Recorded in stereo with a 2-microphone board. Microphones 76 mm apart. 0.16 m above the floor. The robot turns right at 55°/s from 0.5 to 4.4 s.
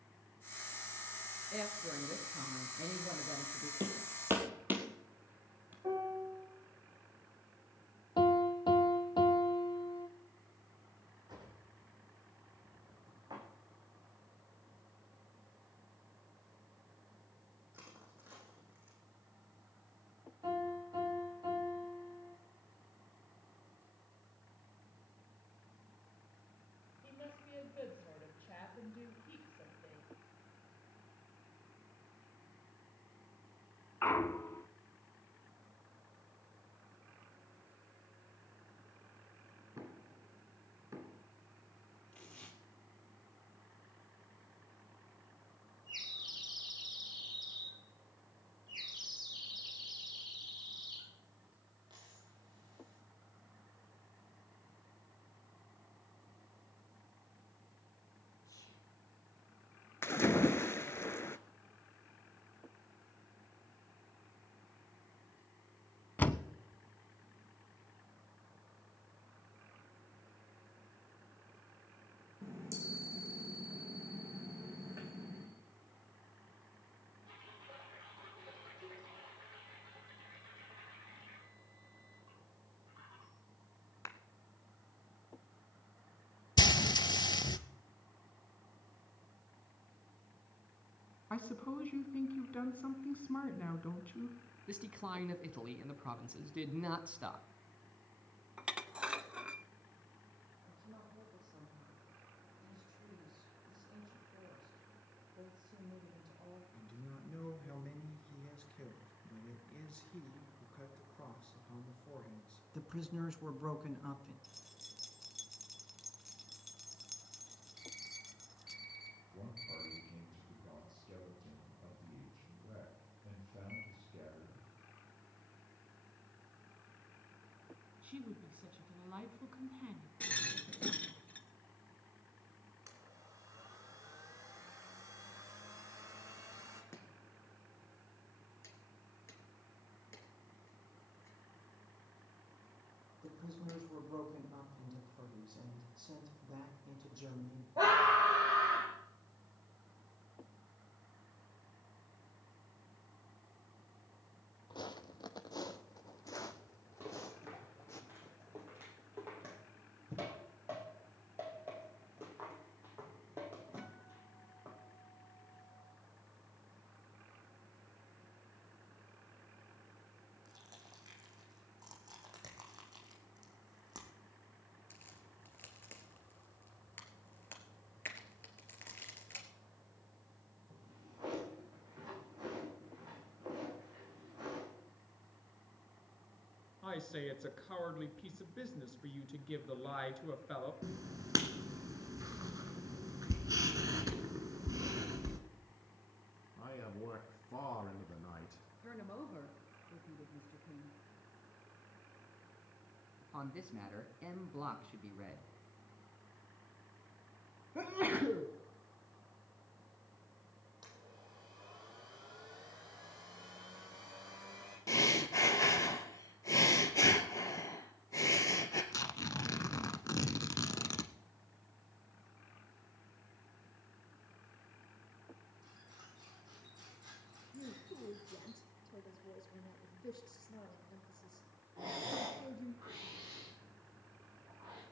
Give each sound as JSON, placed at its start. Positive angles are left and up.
{"t": 1.5, "sound": "a woman speaking", "azimuth_deg": 170, "distance_m": 3.0}
{"t": 3.8, "sound": "hammering", "side_deg": -55, "distance_m": 2.5}
{"t": 5.8, "sound": "a piano", "side_deg": -60, "distance_m": 9.0}
{"t": 8.2, "sound": "a piano", "side_deg": 85, "distance_m": 1.1}
{"t": 11.3, "sound": "a drawer", "side_deg": -70, "distance_m": 3.5}
{"t": 17.7, "sound": "crushing", "side_deg": -30, "distance_m": 6.5}
{"t": 20.4, "sound": "a piano", "side_deg": -70, "distance_m": 9.0}
{"t": 27.0, "sound": "a woman speaking", "side_deg": 25, "distance_m": 4.5}
{"t": 34.0, "sound": "a clunk", "side_deg": 35, "distance_m": 0.6}
{"t": 39.8, "sound": "knocking", "side_deg": -45, "distance_m": 1.9}
{"t": 42.1, "sound": "tearing paper", "side_deg": 15, "distance_m": 3.5}
{"t": 45.9, "sound": "a bird", "side_deg": -75, "distance_m": 4.5}
{"t": 51.9, "sound": "a dropped coin", "side_deg": -85, "distance_m": 6.0}
{"t": 58.5, "sound": "whispering", "side_deg": 40, "distance_m": 2.5}
{"t": 60.0, "sound": "a splash", "side_deg": 35, "distance_m": 0.7}
{"t": 66.2, "sound": "a door slam", "side_deg": 25, "distance_m": 0.7}
{"t": 72.4, "sound": "a chime", "side_deg": -40, "distance_m": 4.0}
{"t": 77.3, "sound": "typing on a keyboard", "side_deg": -80, "distance_m": 6.5}
{"t": 84.0, "sound": "a clap", "side_deg": 40, "distance_m": 1.2}
{"t": 86.6, "sound": "frying", "side_deg": 70, "distance_m": 0.7}
{"t": 91.3, "sound": "a woman speaking", "side_deg": 20, "distance_m": 1.7}
{"t": 94.7, "sound": "a man speaking", "side_deg": -15, "distance_m": 1.0}
{"t": 98.6, "sound": "dishes clattering", "side_deg": -15, "distance_m": 1.0}
{"t": 100.7, "sound": "a woman speaking", "side_deg": -75, "distance_m": 7.0}
{"t": 106.7, "sound": "a man speaking", "side_deg": 10, "distance_m": 3.0}
{"t": 112.7, "sound": "a man speaking", "side_deg": -5, "distance_m": 1.7}
{"t": 114.4, "sound": "keys jangling", "side_deg": -5, "distance_m": 1.0}
{"t": 117.8, "sound": "an alarm clock", "side_deg": -5, "distance_m": 3.0}
{"t": 119.3, "sound": "a man speaking", "side_deg": -80, "distance_m": 6.5}
{"t": 123.7, "sound": "a microwave", "side_deg": -20, "distance_m": 2.5}
{"t": 128.0, "sound": "a woman speaking", "side_deg": -20, "distance_m": 1.7}
{"t": 130.2, "sound": "a rattle", "side_deg": 20, "distance_m": 0.9}
{"t": 132.9, "sound": "a blender", "side_deg": -45, "distance_m": 2.5}
{"t": 136.9, "sound": "chopping", "side_deg": 35, "distance_m": 2.5}
{"t": 143.2, "sound": "a man speaking", "side_deg": -80, "distance_m": 5.5}
{"t": 147.8, "sound": "a scream", "side_deg": -65, "distance_m": 4.0}
{"t": 154.7, "sound": "footsteps", "side_deg": 80, "distance_m": 1.1}
{"t": 157.0, "sound": "a rattle", "side_deg": -30, "distance_m": 5.0}
{"t": 163.8, "sound": "a guitar", "side_deg": -15, "distance_m": 1.2}
{"t": 170.4, "sound": "crushing", "side_deg": -60, "distance_m": 3.0}
{"t": 174.9, "sound": "a crack", "side_deg": 30, "distance_m": 2.5}
{"t": 180.7, "sound": "a drawer", "side_deg": -65, "distance_m": 6.5}
{"t": 186.8, "sound": "a woman speaking", "side_deg": 5, "distance_m": 2.5}
{"t": 190.8, "sound": "writing", "side_deg": -50, "distance_m": 1.8}
{"t": 196.6, "sound": "a man speaking", "side_deg": 45, "distance_m": 1.4}
{"t": 198.8, "sound": "a woman speaking", "side_deg": 25, "distance_m": 2.5}
{"t": 203.2, "sound": "a man speaking", "side_deg": -15, "distance_m": 1.4}
{"t": 207.8, "sound": "a sneeze", "side_deg": -25, "distance_m": 1.2}
{"t": 210.8, "sound": "a blender", "side_deg": -70, "distance_m": 6.5}
{"t": 214.9, "sound": "breathing", "side_deg": 45, "distance_m": 1.5}
{"t": 218.9, "sound": "tearing paper", "side_deg": 45, "distance_m": 0.9}
{"t": 225.6, "sound": "a squeak", "side_deg": -70, "distance_m": 6.5}
{"t": 227.5, "sound": "a woman speaking", "side_deg": 65, "distance_m": 3.0}
{"t": 231.8, "sound": "breathing", "side_deg": -65, "distance_m": 9.5}